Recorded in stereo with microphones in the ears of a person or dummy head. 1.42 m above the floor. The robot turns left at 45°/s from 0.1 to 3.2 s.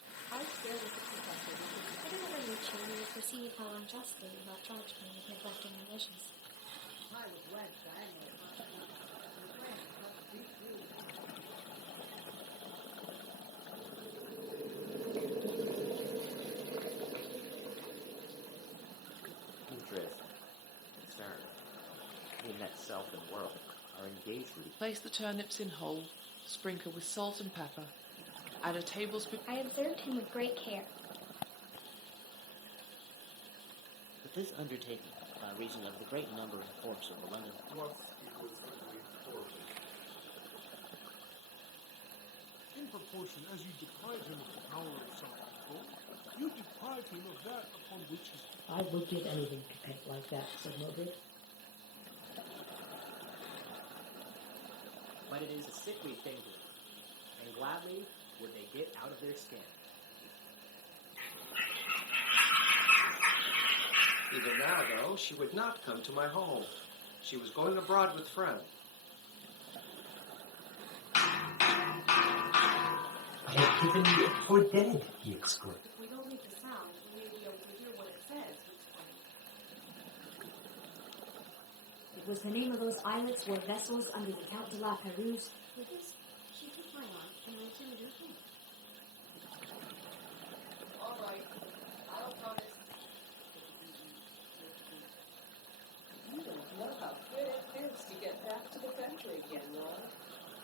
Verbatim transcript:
I feel with the professor because whatever you choose, to see how unjustly you have charged me with neglecting my wishes. I was glad to I know Interest, concern, in that self and world are engaged with. Place the turnips in whole, sprinkle with salt and pepper, add a tablespoon. I observed him with great care. But this undertaking, by reason of the great number of forks of the lemon, was in proportion as you deprive him of the power of self-control, you deprive him of that upon which he... I would give anything to paint like that, said Mildred. But it is a sickly thing to do, and gladly would they get out of their skin. Even now, though, she would not come to my home. She was going abroad with friends. I have given you it for dead, he exclaimed. If we don't make the sound, we may be able to hear what it says, he explained. It was the name of those islets where vessels under the Count de la Pérouse. With this, she took my arm and went to her home. All right, I'll promise. You don't know how good it is to get back to the country again, Ron.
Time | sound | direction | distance
0.3 | a woman speaking | 175° left | 0.7 m
2.0 | a woman speaking | 25° left | 1.7 m
7.0 | a man speaking | 55° right (ahead or behind) | 1.2 m
13.8 | boiling | 25° right (ahead or behind) | 1.2 m
19.7 | a man speaking | 15° left (ahead or behind) | 0.6 m
24.8 | a woman speaking | 5° right (ahead or behind) | 0.5 m
29.5 | a woman speaking | 5° left (ahead or behind) | 1.7 m
34.2 | a man speaking | 30° right (ahead or behind) | 0.6 m
37.7 | a man speaking | 10° right (ahead or behind) | 5 m
42.8 | a man speaking | 35° left (ahead or behind) | 0.7 m
48.7 | a man speaking | 35° left (ahead or behind) | 1.0 m
55.3 | a man speaking | 55° right (ahead or behind) | 0.7 m
61.2 | a bird | 10° left (ahead or behind) | 2.5 m
64.3 | a man speaking | 60° left (ahead or behind) | 1.4 m
71.1 | hammering | 40° left (ahead or behind) | 1.5 m
73.5 | a man speaking | 10° right (ahead or behind) | 5 m
75.8 | a woman speaking | 70° right (ahead or behind) | 2 m
82.2 | a woman speaking | 15° left (ahead or behind) | 1.4 m
85.8 | a woman speaking | 65° right (ahead or behind) | 1.5 m
91.0 | a woman speaking | 20° right (ahead or behind) | 3 m
96.2 | a woman speaking | 5° right (ahead or behind) | 5 m